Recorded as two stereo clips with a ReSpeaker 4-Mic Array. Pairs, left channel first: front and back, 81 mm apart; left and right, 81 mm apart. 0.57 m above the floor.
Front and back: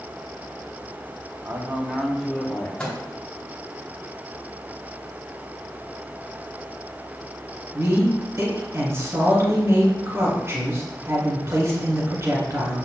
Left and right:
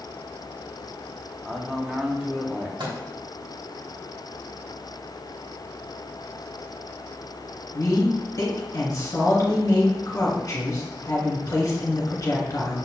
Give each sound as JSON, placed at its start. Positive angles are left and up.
{"t": 1.4, "sound": "a man speaking", "azimuth_deg": -175, "distance_m": 1.0}
{"t": 2.8, "sound": "a microwave", "azimuth_deg": -80, "distance_m": 2.5}
{"t": 7.7, "sound": "a woman speaking", "azimuth_deg": 130, "distance_m": 3.0}